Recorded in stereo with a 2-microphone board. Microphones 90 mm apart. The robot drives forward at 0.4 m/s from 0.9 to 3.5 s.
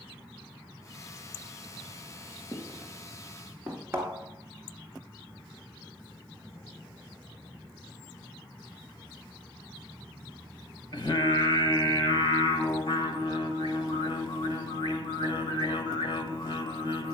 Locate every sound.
2.5 s footsteps: 5° left (ahead or behind), 4 m; by 3.8 s 15° right (ahead or behind), 5 m
3.9 s a thud: 30° right (ahead or behind), 2 m
10.9 s singing: 55° left (ahead or behind), 0.9 m